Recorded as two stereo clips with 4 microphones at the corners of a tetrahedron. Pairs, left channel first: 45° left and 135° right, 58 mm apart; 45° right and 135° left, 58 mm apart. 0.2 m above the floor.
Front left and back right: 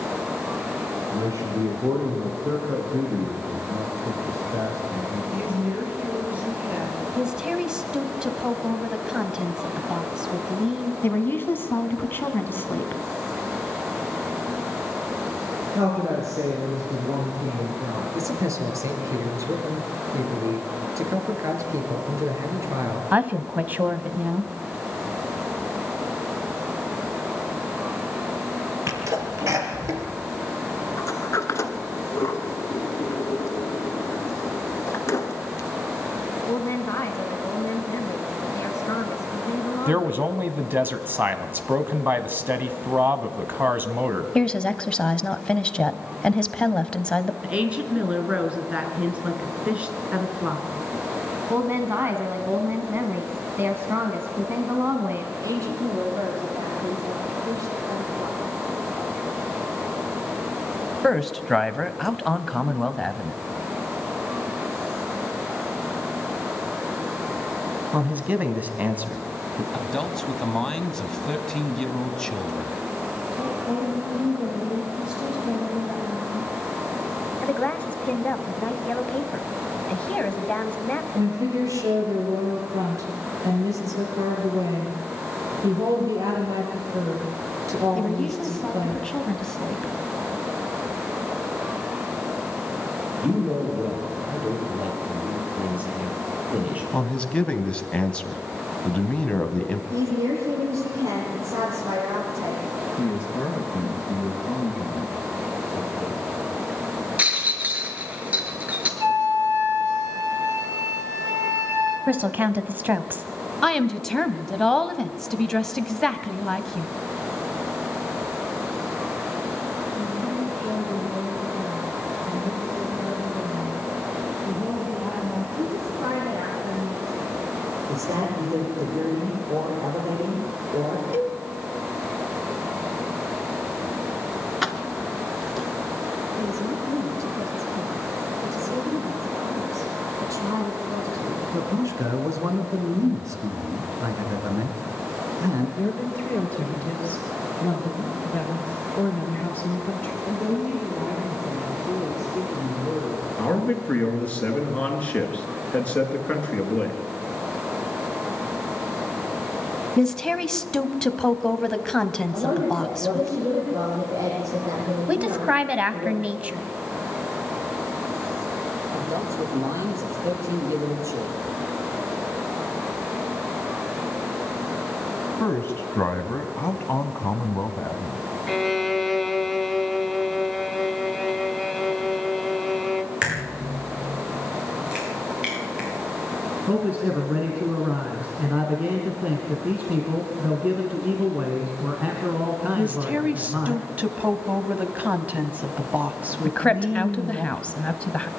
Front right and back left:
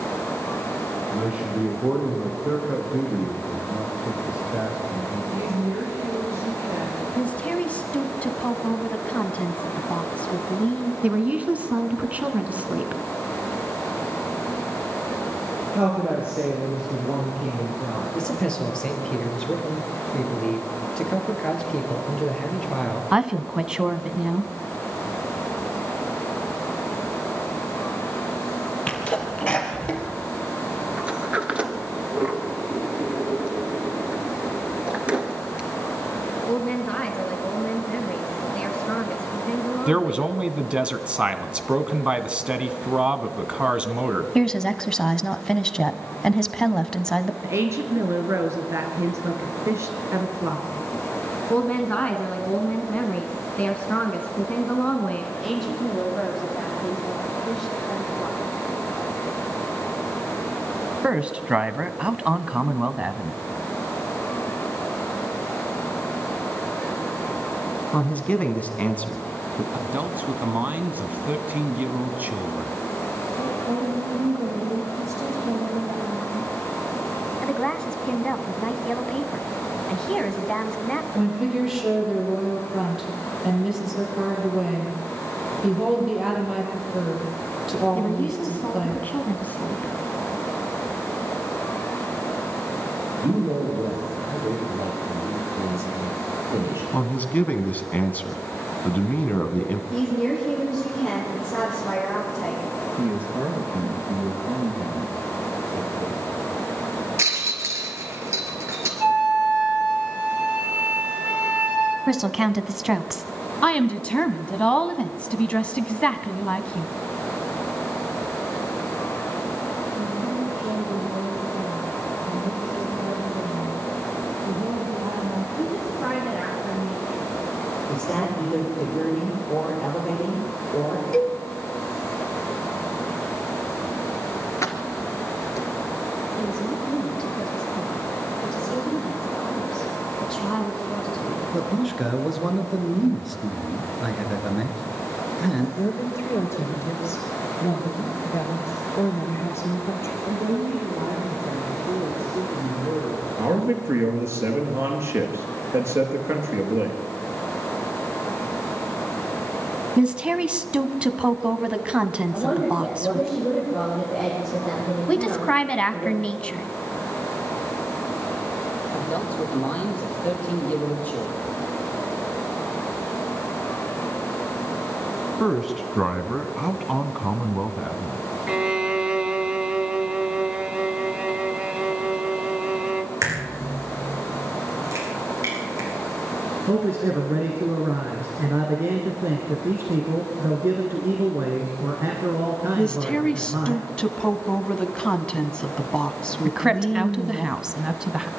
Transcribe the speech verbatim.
They should be according to the clear-cut duty, not take the cat. As Terry stooped to poke over the contents of the box with Lee, they were usually slow to put children to sleep. How could I say that this is one kingdom God? This epistle of Saint Peter was written, we believe, to comfort God's people under the heavy trial. I feel quite sure of it now. There was only the desert silence, broken by the steady throb of the car's motor. Here's his exercise not finished yet, and his pen left inside the... The ancient miller rose at that hint like a fish at a flock. Old men's eyes are like old men's memories. They are strongest when things a long way. The ancient miller rose at that hint like a fish at a flock. First driver out on Commonwealth Avenue. On his giving this answer, adults with the minds of thirteen-year-old children. And the glass is pinned up with nice yellow paper. And here is a damask napkin. When figures show their royal front, and misses are carved away, behold the Adam I prefer to all the useless pledge. Children asleep. You know well, I don't like to leave things finished. On his giving this answer, the demeanor of the emperor. Use near freedom as you can and satisfy your appetite. He is bargaining in your own hand. Crystal counted the strokes. I am determined at all events to be dressed exactly like you. Is that either figurative or elevating or... It is not me to put this pen. It is even about the others. A child wanted. Lapushka was one of the meanest men I have ever met. And there have been three alternatives. London, Venice, or another house in the country. Our victory over the seven Han ships had set the country ablaze. As Terry stooped to poke over the contents of the box. We describe it after nature. Adults with minds of thirteen-year-old children. First driver out on Commonwealth Avenue. Hope is ever ready to arise, and I began to think that these people, though given to evil ways, were after all kinds of... As Terry stooped to poke over the contents of the box, we crept out of the house and up to the house.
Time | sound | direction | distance
1.1 | a man speaking | 160° right | 6.5 m
5.3 | a woman speaking | 160° left | 7 m
7.2 | a woman speaking | 75° right | 1.4 m
11.0 | a woman speaking | 80° left | 1.7 m
15.8 | a woman speaking | 165° right | 4.5 m
18.1 | a man speaking | 120° right | 4.5 m
23.1 | a woman speaking | 165° right | 1.1 m
28.9 | a sneeze | 115° right | 5 m
31.0 | a sliding door | 70° left | 1.8 m
36.5 | a woman speaking | 15° left | 2.5 m
39.9 | a man speaking | 165° right | 1.4 m
44.4 | a woman speaking | 10° left | 1.1 m
47.4 | a woman speaking | 155° left | 3.5 m
51.5 | a woman speaking | 100° right | 1.6 m
55.3 | a woman speaking | 135° right | 7 m
61.0 | a man speaking | 120° left | 1.0 m
67.9 | a man speaking | 90° right | 1.3 m
69.7 | a man speaking | 115° left | 1.5 m
73.3 | a woman speaking | 150° left | 9 m
77.4 | a woman speaking | 10° left | 1.5 m
81.2 | a woman speaking | 145° right | 7 m
87.9 | a woman speaking | 25° right | 1.8 m
93.2 | a man speaking | 160° left | 6.5 m
96.9 | a man speaking | 15° right | 1.3 m
99.9 | a woman speaking | 130° right | 7 m
103.0 | a man speaking | 95° left | 3 m
107.2 | a rattle | 160° left | 3.5 m
109.0 | a flute | 170° right | 5.5 m
112.1 | a woman speaking | 150° right | 1.1 m
113.6 | a woman speaking | 25° right | 1.1 m
120.0 | a woman speaking | 130° left | 7.5 m
125.6 | a woman speaking | 155° right | 9 m
127.9 | a woman speaking | 115° right | 7.5 m
131.1 | a cowbell | 110° right | 2.0 m
134.6 | keys jangling | 45° right | 2.5 m
136.4 | a woman speaking | 125° right | 7 m
141.5 | a man speaking | 135° right | 3 m
145.8 | a woman speaking | 10° right | 4 m
150.2 | a woman speaking | 140° left | 5 m
153.4 | a man speaking | 105° left | 4 m
160.0 | a woman speaking | 105° left | 1.2 m
162.3 | a woman speaking | 135° right | 7 m
165.1 | a woman speaking | 95° right | 1.5 m
168.9 | a man speaking | 105° right | 5 m
175.4 | a man speaking | 45° left | 1.4 m
178.5 | a violin | 120° left | 1.0 m
183.2 | a crack | 150° left | 8.5 m
186.7 | a man speaking | 165° left | 2.5 m
192.8 | a woman speaking | 100° right | 1.6 m
196.4 | a woman speaking | 75° left | 1.2 m